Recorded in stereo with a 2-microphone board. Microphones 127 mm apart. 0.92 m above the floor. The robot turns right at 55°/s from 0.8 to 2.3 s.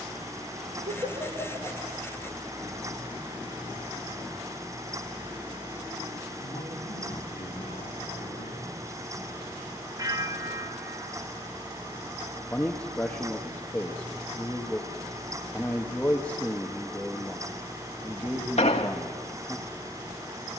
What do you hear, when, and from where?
0.9 s a giggle: 55° right (ahead or behind), 3.5 m; by 1.8 s 5° right (ahead or behind), 3.5 m
6.4 s a man speaking: 65° left (ahead or behind), 6 m
10.0 s a bell: 30° right (ahead or behind), 1.0 m
12.4 s a man speaking: 10° left (ahead or behind), 1.5 m
18.6 s an explosion: 60° left (ahead or behind), 1.3 m